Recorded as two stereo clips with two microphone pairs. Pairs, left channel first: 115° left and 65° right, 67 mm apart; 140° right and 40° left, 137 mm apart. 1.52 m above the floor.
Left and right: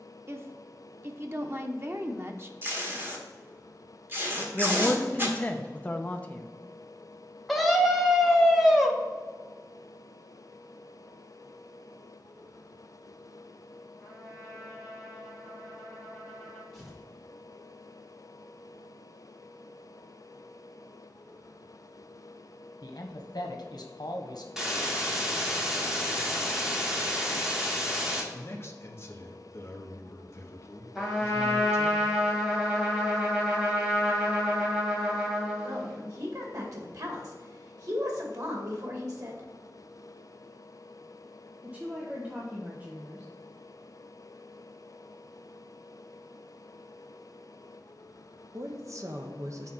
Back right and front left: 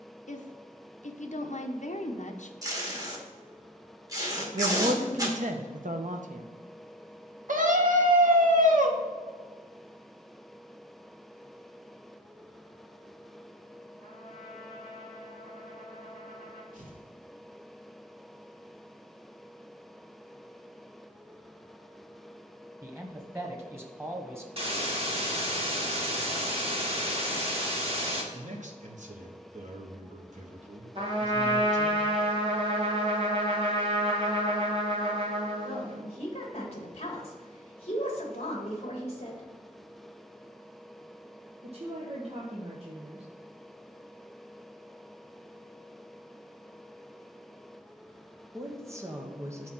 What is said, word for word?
If if you don't mind very much. We have more than content with our latte. The empathetic is always The next incident that I remember vividly is when Oh, when he got back to the palace, he wasn't long before he said, The two I heard talking are Juliet. What uh, was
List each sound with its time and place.
0.3 s a woman speaking: 115° right, 0.8 m
2.6 s tape being pulled: 20° right, 1.8 m
4.5 s a man speaking: 40° left, 0.8 m
7.5 s a scream: 20° left, 1.4 m
14.0 s a trumpet: 20° left, 2.5 m
16.7 s tearing paper: 25° left, 2.5 m
22.8 s a man speaking: 110° left, 1.2 m
24.6 s a hiss: 10° left, 1.5 m
28.3 s a man speaking: 60° left, 0.9 m
30.9 s a trumpet: 10° left, 2 m
35.6 s a woman speaking: 100° right, 2 m
41.6 s a woman speaking: straight ahead, 1.1 m
48.5 s a woman speaking: 30° right, 1.1 m